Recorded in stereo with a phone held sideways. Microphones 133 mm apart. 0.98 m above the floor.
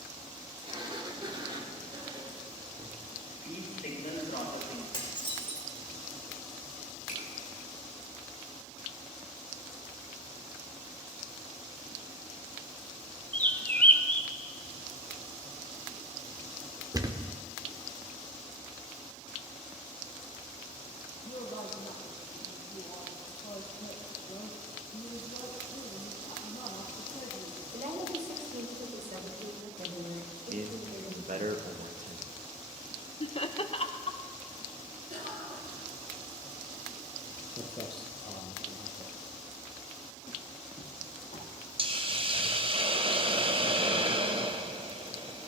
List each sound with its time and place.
0.6 s a sliding door: 35° right (ahead or behind), 1.2 m
3.3 s a man speaking: 80° left, 4.5 m
4.9 s dishes clattering: 40° left (ahead or behind), 2.5 m
7.1 s a finger snap: 85° left, 5 m
13.3 s a bird: 10° left (ahead or behind), 0.5 m
16.9 s a thud: 30° right (ahead or behind), 0.6 m
21.2 s a woman speaking: 50° left (ahead or behind), 1.5 m
27.7 s a woman speaking: 75° right (ahead or behind), 2.5 m
30.5 s a man speaking: 70° right (ahead or behind), 0.9 m
33.2 s laughter: 45° left (ahead or behind), 0.7 m
35.1 s a cough: 75° right (ahead or behind), 3 m
37.6 s footsteps: 25° left (ahead or behind), 1.4 m; by 41.5 s 65° left (ahead or behind), 5.5 m
41.8 s a hiss: 40° right (ahead or behind), 0.8 m